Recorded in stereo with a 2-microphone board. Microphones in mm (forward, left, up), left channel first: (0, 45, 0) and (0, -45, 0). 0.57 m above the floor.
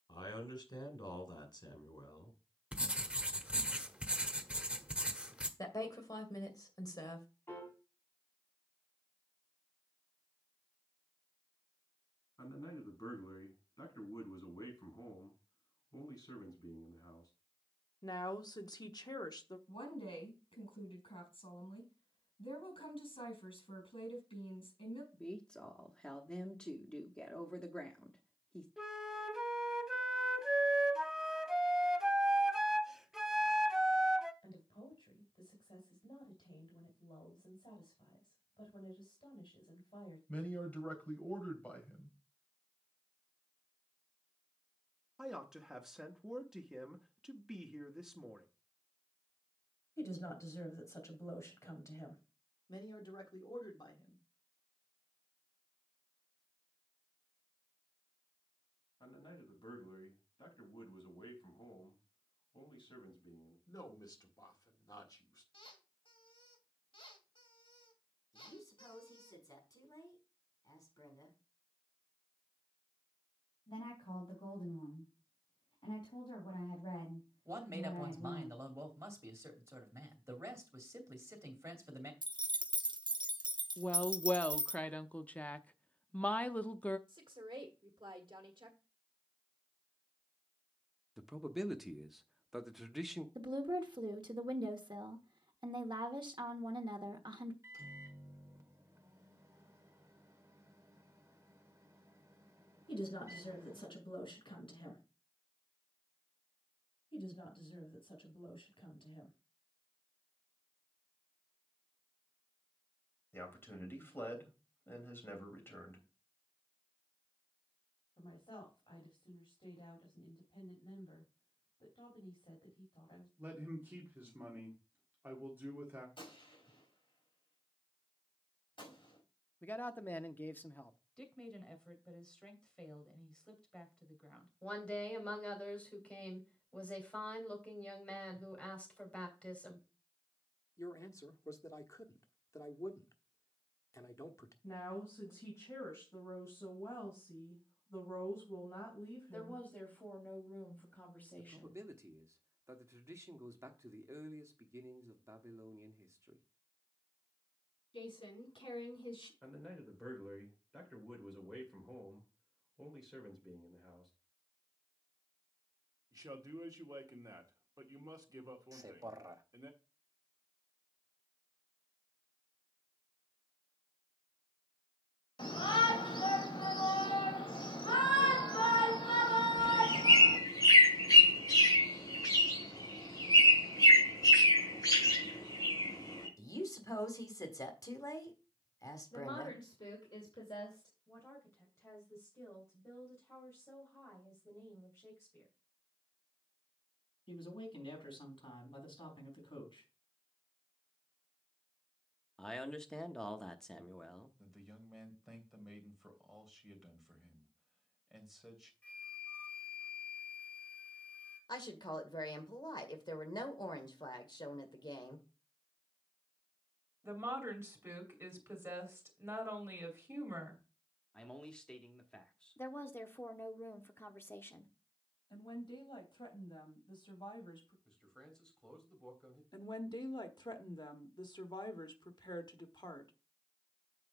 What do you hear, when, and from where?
0.1 s a man speaking: 55° left (ahead or behind), 2 m
2.7 s writing: 15° right (ahead or behind), 1.0 m
5.6 s a woman speaking: 45° left (ahead or behind), 1.9 m
7.5 s a piano: 25° left (ahead or behind), 3.5 m
12.4 s a man speaking: 45° left (ahead or behind), 5 m
18.0 s a woman speaking: 50° left (ahead or behind), 0.9 m
19.7 s a woman speaking: 80° left, 5.5 m
25.1 s a woman speaking: 10° left (ahead or behind), 0.9 m
28.8 s a flute: 5° right (ahead or behind), 0.8 m
34.4 s a woman speaking: 75° left (ahead or behind), 3 m
40.3 s a man speaking: 15° left (ahead or behind), 2.5 m
45.2 s a man speaking: 5° right (ahead or behind), 0.9 m
50.0 s a woman speaking: 35° left (ahead or behind), 3 m
52.7 s a man speaking: 50° left (ahead or behind), 1.7 m
59.0 s a man speaking: 65° left (ahead or behind), 3.5 m
63.7 s a man speaking: 45° left (ahead or behind), 1.8 m
65.5 s a squeak: 80° left, 1.9 m
68.3 s a woman speaking: 45° left (ahead or behind), 4.5 m
73.7 s a woman speaking: 70° left (ahead or behind), 3 m
77.5 s a man speaking: 30° right (ahead or behind), 2.5 m
82.2 s keys jangling: 60° right (ahead or behind), 0.6 m
83.8 s a woman speaking: 15° left (ahead or behind), 0.6 m
87.1 s a woman speaking: 55° right (ahead or behind), 1.7 m
91.2 s a man speaking: 5° right (ahead or behind), 0.7 m
93.3 s a woman speaking: 55° right (ahead or behind), 1.1 m
97.6 s a microwave: 35° right (ahead or behind), 1.5 m
102.9 s a woman speaking: 65° left (ahead or behind), 5.5 m
107.1 s a woman speaking: 75° left (ahead or behind), 4.5 m
113.3 s a man speaking: 25° left (ahead or behind), 3 m
118.2 s a woman speaking: 70° left (ahead or behind), 3 m
123.4 s a man speaking: 25° right (ahead or behind), 1.7 m
126.2 s a gunshot: 70° left (ahead or behind), 4 m
129.6 s a man speaking: 20° left (ahead or behind), 0.6 m
131.2 s a woman speaking: 10° left (ahead or behind), 2.5 m
134.6 s a woman speaking: 15° left (ahead or behind), 3.5 m
140.8 s a man speaking: 35° left (ahead or behind), 1.1 m
144.6 s a woman speaking: 40° left (ahead or behind), 3.5 m
149.3 s a woman speaking: 20° left (ahead or behind), 3 m
151.4 s a man speaking: 30° right (ahead or behind), 1.1 m
157.9 s a woman speaking: 75° left (ahead or behind), 4.5 m
159.4 s a man speaking: centre (ahead or behind), 2.5 m
166.1 s a man speaking: 40° right (ahead or behind), 1.6 m
168.7 s a man speaking: 40° right (ahead or behind), 1.0 m
175.4 s a shout: 70° left (ahead or behind), 3 m
179.6 s a bird: 45° left (ahead or behind), 4 m
186.4 s a woman speaking: 40° left (ahead or behind), 1.5 m
189.1 s a woman speaking: 60° left (ahead or behind), 2.5 m
191.1 s a woman speaking: 35° left (ahead or behind), 3 m
197.3 s a man speaking: 70° left (ahead or behind), 4 m
202.4 s a man speaking: 5° left (ahead or behind), 0.8 m
204.4 s a man speaking: 5° right (ahead or behind), 2.5 m
208.8 s a flute: 15° left (ahead or behind), 3 m
211.5 s a woman speaking: 55° left (ahead or behind), 1.6 m
217.0 s a woman speaking: 25° right (ahead or behind), 2.5 m
221.1 s a man speaking: 10° left (ahead or behind), 1.3 m
222.6 s a woman speaking: 25° left (ahead or behind), 1.0 m
225.3 s a woman speaking: 65° left (ahead or behind), 3.5 m
227.8 s a man speaking: 5° left (ahead or behind), 3 m
229.5 s a woman speaking: 55° left (ahead or behind), 1.3 m